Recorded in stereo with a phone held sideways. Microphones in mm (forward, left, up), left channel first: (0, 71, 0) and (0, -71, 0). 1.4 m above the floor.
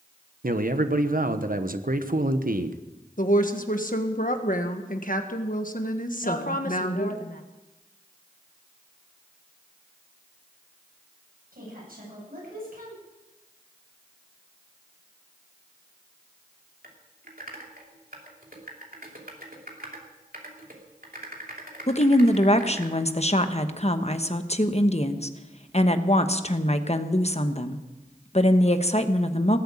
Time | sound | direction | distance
0.4 | a man speaking | 75° right (ahead or behind) | 1.1 m
3.2 | a woman speaking | 65° left (ahead or behind) | 1.5 m
6.2 | a woman speaking | 70° left (ahead or behind) | 1.3 m
11.5 | a woman speaking | 85° right | 9.5 m
16.8 | typing on a keyboard | 80° right | 2.5 m
21.9 | a woman speaking | 50° left (ahead or behind) | 1.1 m